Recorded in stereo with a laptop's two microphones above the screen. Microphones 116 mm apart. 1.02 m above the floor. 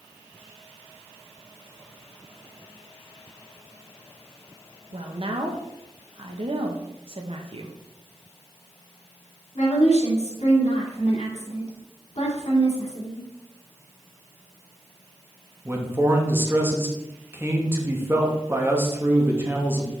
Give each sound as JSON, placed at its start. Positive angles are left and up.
{"t": 4.9, "sound": "a woman speaking", "side_deg": -50, "distance_m": 0.9}
{"t": 9.6, "sound": "a woman speaking", "side_deg": 65, "distance_m": 2.5}
{"t": 15.7, "sound": "a man speaking", "side_deg": -20, "distance_m": 1.5}